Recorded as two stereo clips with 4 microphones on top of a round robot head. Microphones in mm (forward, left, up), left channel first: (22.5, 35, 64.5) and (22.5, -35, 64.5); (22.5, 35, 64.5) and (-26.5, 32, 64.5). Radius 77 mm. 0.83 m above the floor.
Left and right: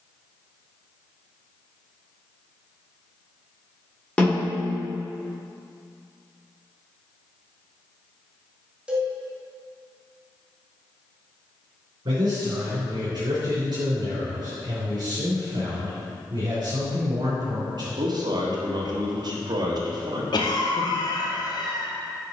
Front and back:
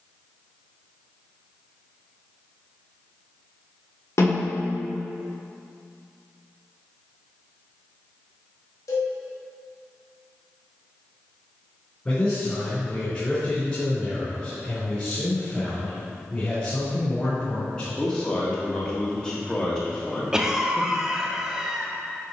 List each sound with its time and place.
4.2 s a snare drum: 15° left, 3 m
8.9 s a cowbell: 15° right, 1.9 m
12.1 s a man speaking: 65° right, 3 m
18.0 s a man speaking: 70° right, 1.6 m
20.3 s a cough: 105° left, 1.5 m